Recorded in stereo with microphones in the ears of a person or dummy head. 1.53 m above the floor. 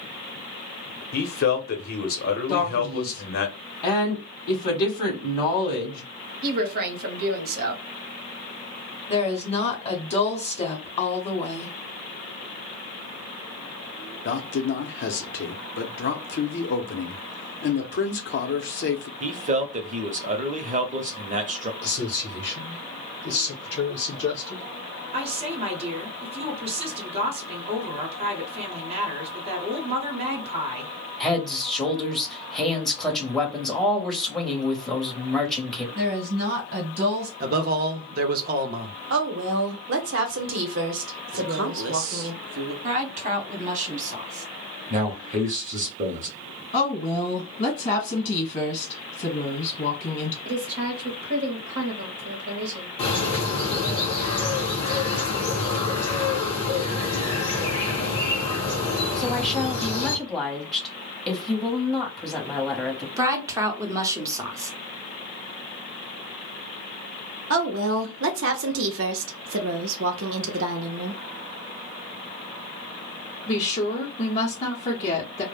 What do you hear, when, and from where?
1.1 s a man speaking: 50° left (ahead or behind), 0.8 m
2.5 s a man speaking: 30° left (ahead or behind), 1.0 m
6.4 s a woman speaking: 50° right (ahead or behind), 0.8 m
9.1 s a woman speaking: 30° left (ahead or behind), 0.7 m
14.2 s a man speaking: 50° left (ahead or behind), 0.7 m
19.2 s a man speaking: 35° right (ahead or behind), 0.6 m
21.8 s a man speaking: 45° left (ahead or behind), 0.9 m
25.1 s a woman speaking: 35° right (ahead or behind), 0.9 m
31.2 s a man speaking: 5° left (ahead or behind), 1.0 m
36.0 s a woman speaking: 50° right (ahead or behind), 1.1 m
37.4 s a man speaking: 50° right (ahead or behind), 0.6 m
39.1 s a woman speaking: 70° right (ahead or behind), 0.8 m
41.3 s a woman speaking: 70° right (ahead or behind), 0.5 m
42.8 s a woman speaking: 40° right (ahead or behind), 1.0 m
44.9 s a man speaking: 40° right (ahead or behind), 0.7 m
46.7 s a woman speaking: 45° left (ahead or behind), 1.4 m
50.5 s a woman speaking: 45° right (ahead or behind), 0.8 m
53.0 s a bird: 30° left (ahead or behind), 0.8 m
59.2 s a woman speaking: 5° left (ahead or behind), 1.0 m
63.2 s a woman speaking: 15° right (ahead or behind), 0.8 m
67.5 s a woman speaking: 70° right (ahead or behind), 0.6 m
73.5 s a woman speaking: 40° left (ahead or behind), 0.8 m